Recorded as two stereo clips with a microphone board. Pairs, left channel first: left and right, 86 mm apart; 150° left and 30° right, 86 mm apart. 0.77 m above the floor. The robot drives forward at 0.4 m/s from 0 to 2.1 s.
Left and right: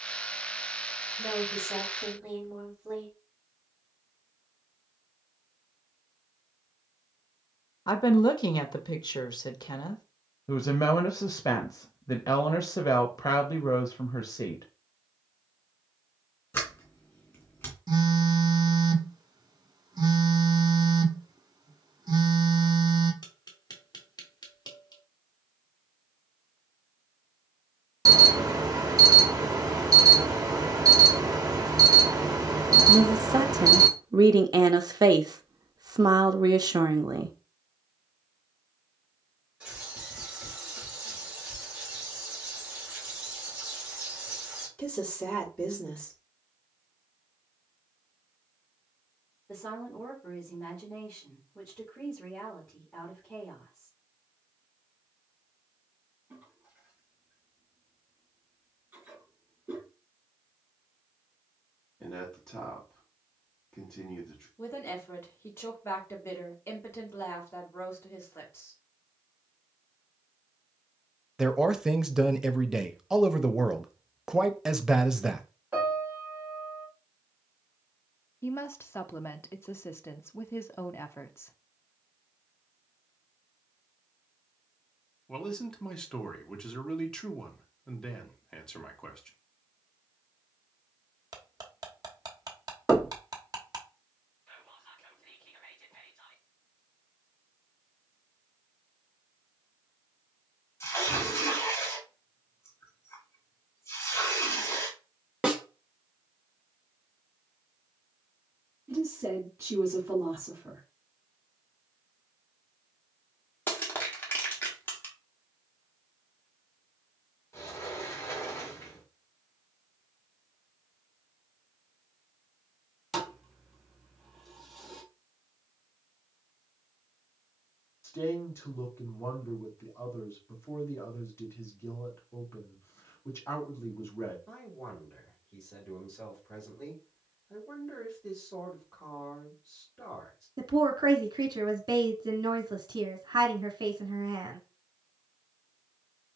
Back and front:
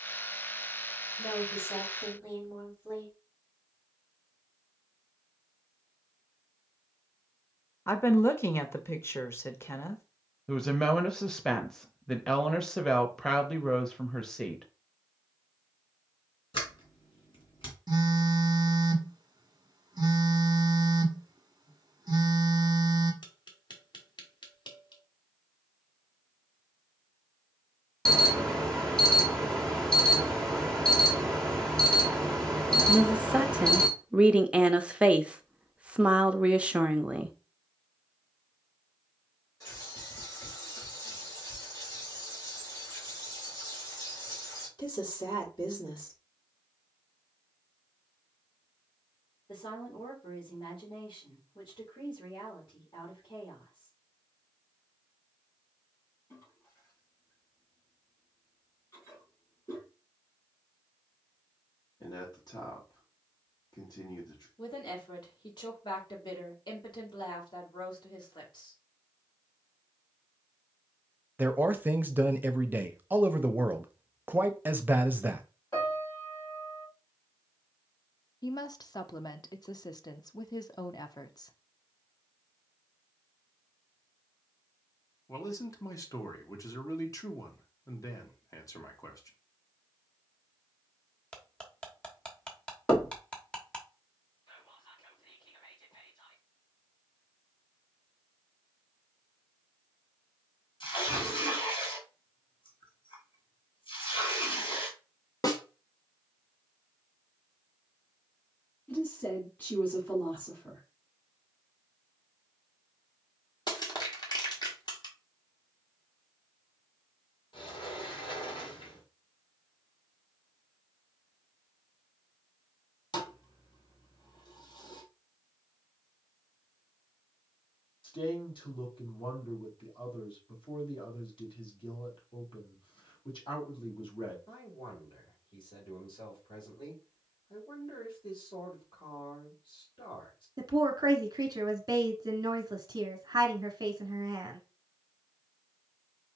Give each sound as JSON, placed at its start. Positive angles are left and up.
{"t": 1.2, "sound": "a woman speaking", "azimuth_deg": -160, "distance_m": 3.5}
{"t": 7.9, "sound": "a woman speaking", "azimuth_deg": 95, "distance_m": 0.7}
{"t": 10.5, "sound": "a woman speaking", "azimuth_deg": 70, "distance_m": 0.6}
{"t": 16.5, "sound": "a sliding door", "azimuth_deg": 155, "distance_m": 2.5}
{"t": 17.9, "sound": "a phone buzzing", "azimuth_deg": -65, "distance_m": 1.2}
{"t": 23.2, "sound": "tapping", "azimuth_deg": 125, "distance_m": 1.3}
{"t": 28.1, "sound": "an alarm", "azimuth_deg": -130, "distance_m": 1.2}
{"t": 32.9, "sound": "a woman speaking", "azimuth_deg": -105, "distance_m": 0.6}
{"t": 39.6, "sound": "a bird", "azimuth_deg": -165, "distance_m": 3.0}
{"t": 44.8, "sound": "a woman speaking", "azimuth_deg": 165, "distance_m": 2.0}
{"t": 49.5, "sound": "a woman speaking", "azimuth_deg": 170, "distance_m": 3.0}
{"t": 56.3, "sound": "a toilet flushing", "azimuth_deg": -155, "distance_m": 3.5}
{"t": 62.0, "sound": "a man speaking", "azimuth_deg": 175, "distance_m": 1.5}
{"t": 64.6, "sound": "a woman speaking", "azimuth_deg": 145, "distance_m": 1.7}
{"t": 71.4, "sound": "a man speaking", "azimuth_deg": -20, "distance_m": 0.6}
{"t": 75.7, "sound": "a piano", "azimuth_deg": -155, "distance_m": 3.5}
{"t": 78.4, "sound": "a woman speaking", "azimuth_deg": 140, "distance_m": 0.6}
{"t": 85.3, "sound": "a man speaking", "azimuth_deg": 170, "distance_m": 1.2}
{"t": 91.3, "sound": "cutlery clinking", "azimuth_deg": -130, "distance_m": 1.2}
{"t": 92.9, "sound": "knocking", "azimuth_deg": 175, "distance_m": 0.9}
{"t": 94.5, "sound": "whispering", "azimuth_deg": 165, "distance_m": 3.5}
{"t": 100.8, "sound": "tearing paper", "azimuth_deg": 150, "distance_m": 2.0}
{"t": 105.4, "sound": "a snare drum", "azimuth_deg": -170, "distance_m": 1.2}
{"t": 108.9, "sound": "a woman speaking", "azimuth_deg": -145, "distance_m": 2.5}
{"t": 113.7, "sound": "crushing", "azimuth_deg": 150, "distance_m": 1.7}
{"t": 117.5, "sound": "a sliding door", "azimuth_deg": 145, "distance_m": 1.6}
{"t": 123.1, "sound": "a thud", "azimuth_deg": 180, "distance_m": 1.3}
{"t": 128.0, "sound": "a man speaking", "azimuth_deg": 150, "distance_m": 2.0}
{"t": 134.5, "sound": "a man speaking", "azimuth_deg": 175, "distance_m": 2.5}
{"t": 140.6, "sound": "a woman speaking", "azimuth_deg": -70, "distance_m": 1.3}